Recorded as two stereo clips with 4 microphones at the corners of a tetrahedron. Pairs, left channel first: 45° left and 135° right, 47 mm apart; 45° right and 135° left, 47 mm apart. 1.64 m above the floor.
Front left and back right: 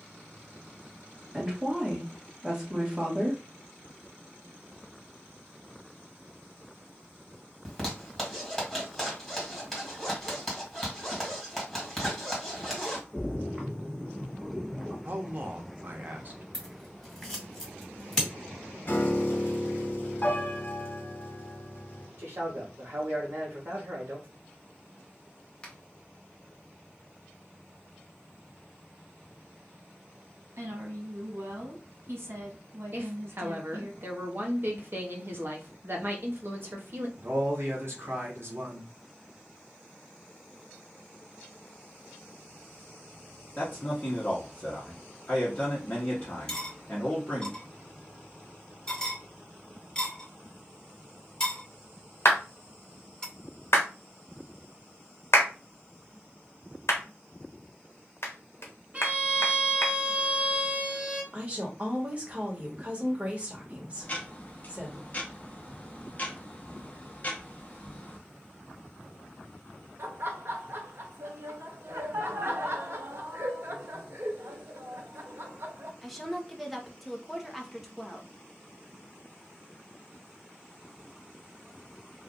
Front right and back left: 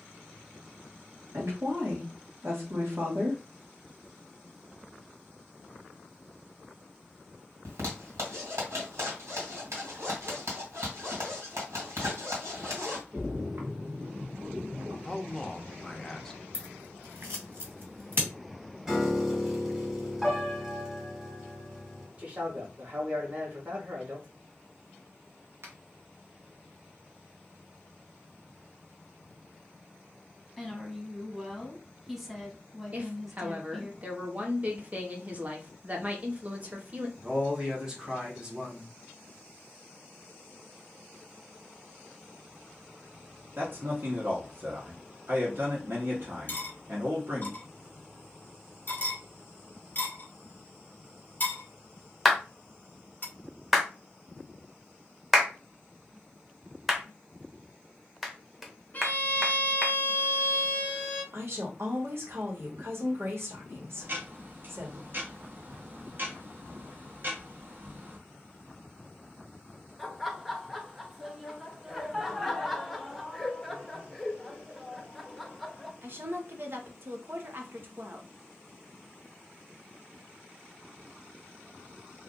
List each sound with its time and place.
1.3 s a woman speaking: 150° left, 1.4 m
7.7 s a zipper: 130° left, 1.7 m
13.1 s a splash: 150° left, 1.2 m
15.1 s a man speaking: 120° right, 0.7 m
16.5 s scissors: 130° left, 2 m
18.9 s a piano: 60° left, 1.6 m
22.2 s a man speaking: 165° right, 1.0 m
25.6 s a finger snap: 115° left, 1.0 m
30.6 s a woman speaking: 135° right, 1.1 m
32.9 s a woman speaking: 170° right, 1.0 m
37.2 s a man speaking: 155° right, 1.4 m
43.6 s a man speaking: 105° left, 1.0 m
46.5 s cutlery clinking: 20° right, 1.0 m
52.2 s a clap: 50° left, 0.8 m
58.9 s a violin: 85° right, 0.8 m
61.3 s a woman speaking: 165° left, 1.3 m
64.0 s ticking: 95° left, 0.8 m
70.0 s laughter: 135° right, 0.8 m
76.0 s a woman speaking: 135° left, 0.7 m